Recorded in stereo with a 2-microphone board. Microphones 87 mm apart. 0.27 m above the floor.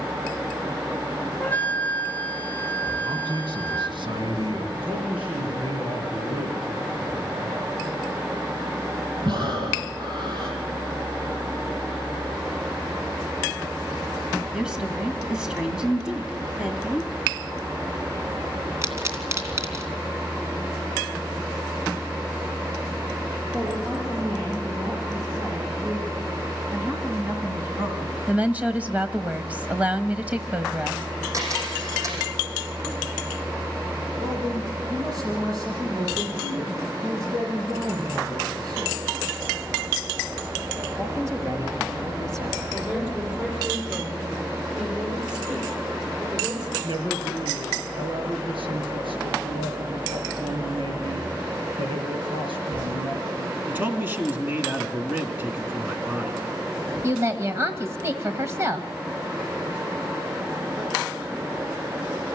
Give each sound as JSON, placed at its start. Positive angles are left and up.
{"t": 1.4, "sound": "a flute", "side_deg": 20, "distance_m": 0.9}
{"t": 3.1, "sound": "a man speaking", "side_deg": -65, "distance_m": 3.0}
{"t": 4.7, "sound": "a man speaking", "side_deg": -75, "distance_m": 6.5}
{"t": 9.2, "sound": "breathing", "side_deg": -55, "distance_m": 5.5}
{"t": 14.5, "sound": "a woman speaking", "side_deg": -10, "distance_m": 2.0}
{"t": 18.8, "sound": "a pop", "side_deg": -35, "distance_m": 3.0}
{"t": 23.5, "sound": "a woman speaking", "side_deg": -40, "distance_m": 10.0}
{"t": 26.7, "sound": "a woman speaking", "side_deg": -25, "distance_m": 2.5}
{"t": 28.3, "sound": "a woman speaking", "side_deg": -20, "distance_m": 1.2}
{"t": 31.3, "sound": "a camera shutter", "side_deg": -40, "distance_m": 8.0}
{"t": 34.2, "sound": "a man speaking", "side_deg": -45, "distance_m": 6.5}
{"t": 41.0, "sound": "a man speaking", "side_deg": -35, "distance_m": 5.0}
{"t": 42.7, "sound": "a woman speaking", "side_deg": -15, "distance_m": 9.0}
{"t": 46.8, "sound": "a man speaking", "side_deg": -75, "distance_m": 5.0}
{"t": 53.7, "sound": "a man speaking", "side_deg": -20, "distance_m": 3.0}
{"t": 57.0, "sound": "a woman speaking", "side_deg": -30, "distance_m": 1.5}